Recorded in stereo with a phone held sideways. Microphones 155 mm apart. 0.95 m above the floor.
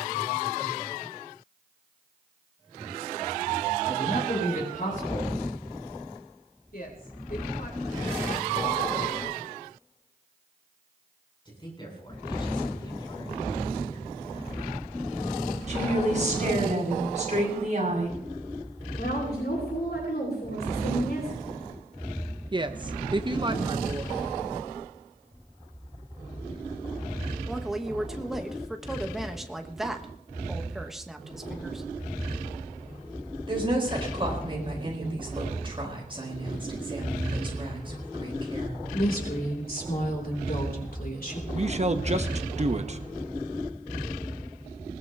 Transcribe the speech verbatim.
I do not believe it possible. Yes, it's possible. Defeat their force. She merely stared at him, straight in the eye. Well, there's no fool like an old fool, as the saying is. Yes, if you like my boy. Luckily, you were too late, for Toga vanished like that. Old Parrish snapped his fingers. There's no such cloth made by any of these local tribes, I announced, examining those rags with great care. Miss Green smiled indulgently as she... We shall just do it.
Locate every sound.
3.9 s a man speaking: 55° left (ahead or behind), 9 m
6.7 s a woman speaking: 65° left (ahead or behind), 3.5 m
11.4 s a man speaking: 30° left (ahead or behind), 7.5 m
15.7 s a woman speaking: 50° right (ahead or behind), 7 m
18.9 s a woman speaking: 75° left (ahead or behind), 9.5 m
22.5 s a woman speaking: 30° right (ahead or behind), 0.8 m
27.5 s a woman speaking: 5° right (ahead or behind), 1.3 m
33.5 s a woman speaking: 30° right (ahead or behind), 5 m
38.9 s a woman speaking: 65° left (ahead or behind), 3.5 m
41.5 s a man speaking: 45° right (ahead or behind), 1.1 m